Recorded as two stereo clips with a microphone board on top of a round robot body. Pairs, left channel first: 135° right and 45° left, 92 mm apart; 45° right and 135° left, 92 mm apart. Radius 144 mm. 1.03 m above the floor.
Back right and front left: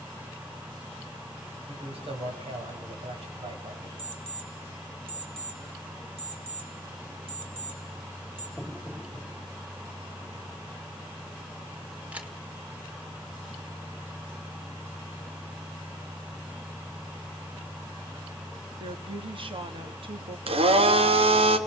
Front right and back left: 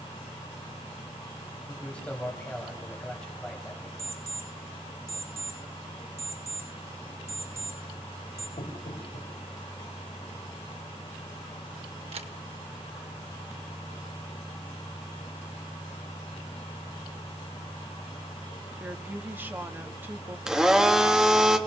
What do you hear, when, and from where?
1.7 s a man speaking: 35° left, 7 m
4.0 s an alarm clock: 70° left, 3 m
8.6 s knocking: 45° right, 4 m
12.1 s a camera shutter: 120° left, 1.6 m
18.8 s a woman speaking: 65° left, 2.5 m
20.5 s a blender: 50° left, 1.6 m